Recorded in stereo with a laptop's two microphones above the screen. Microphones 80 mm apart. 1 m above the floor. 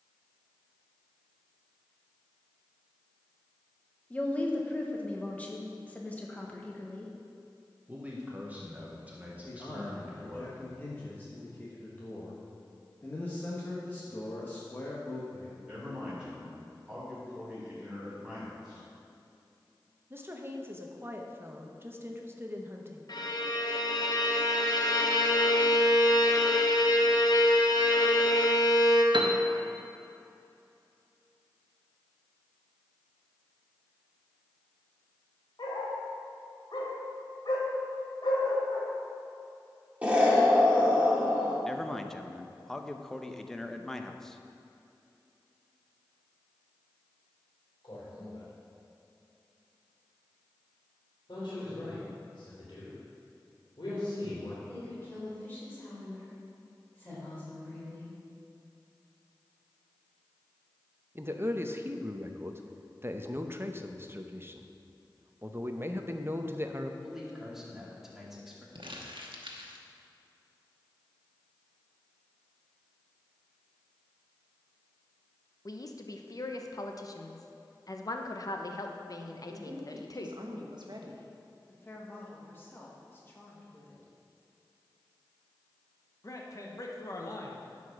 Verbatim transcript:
"You'll leave the proof with me, won't you?" said Mister Cropper eagerly. We'll leave Carson out of tonight's The iron experiment, what? projecting hinges indicated a door, and in the center of this door a square opening. Never mind, gentlemen. I'll give Cody the dinner at Reinhart's. Mister Haynes is a quiet fellow, just interested in hunting. Never mind, gentlemen. I'll give Cody a dinner at my house. Correct combat. Sancho is right, said the Duke. We'll see what... "They could kill the fishes, however," said Ozma gravely. In the earliest Hebrew record, there is no trace of this tradition, although it may have been known to the Arab. We'll leave Carson out of tonight's experiment. "We used to be furious politicians, as one could hardly help being in eighteen thirty-two. The King's army was ready. The fair Maho herself was charged with it. Grant can break through our line.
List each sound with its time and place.
4.1 s a woman speaking: 20° left (ahead or behind), 1.0 m
7.9 s a man speaking: 20° right (ahead or behind), 0.8 m
9.4 s a man speaking: 25° left (ahead or behind), 1.4 m
15.7 s a man speaking: 10° right (ahead or behind), 2.5 m
20.1 s a woman speaking: 30° right (ahead or behind), 0.7 m
23.1 s a violin: 55° left (ahead or behind), 0.7 m
29.1 s a piano: 70° right (ahead or behind), 0.7 m
35.6 s a dog barking: 70° left (ahead or behind), 2 m
40.0 s an explosion: 15° right (ahead or behind), 1.3 m
41.6 s a man speaking: 5° left (ahead or behind), 0.7 m
47.8 s a man speaking: 65° left (ahead or behind), 3 m
51.3 s a man speaking: 75° left (ahead or behind), 3 m
54.7 s a woman speaking: 25° left (ahead or behind), 3.5 m
61.1 s a man speaking: 30° right (ahead or behind), 0.7 m
67.0 s a man speaking: 5° right (ahead or behind), 2.5 m
68.8 s crumpling: 85° right, 1.0 m
75.7 s a woman speaking: 45° left (ahead or behind), 0.7 m
79.5 s a woman speaking: 65° right (ahead or behind), 1.1 m
81.7 s a woman speaking: 25° left (ahead or behind), 1.4 m
86.2 s a man speaking: 40° left (ahead or behind), 1.0 m